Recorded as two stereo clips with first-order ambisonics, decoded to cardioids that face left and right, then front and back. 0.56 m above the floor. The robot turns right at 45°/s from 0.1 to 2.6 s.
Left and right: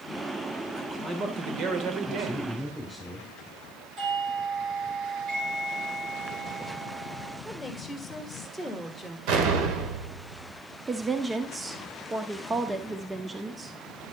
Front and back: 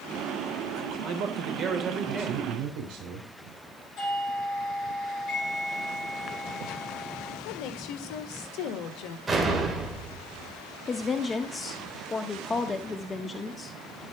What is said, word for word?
I climb up to the garage every day. I don't think so. What makes you so still, Joker? His vengeance, or he called it his vengeance,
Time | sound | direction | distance
0.7 | a man speaking | 175° right | 2.0 m
2.0 | a man speaking | 155° left | 1.8 m
4.0 | a doorbell | 50° right | 8.5 m
7.5 | a woman speaking | straight ahead | 1.4 m
9.3 | an explosion | 105° right | 1.9 m
10.9 | a woman speaking | 40° right | 0.6 m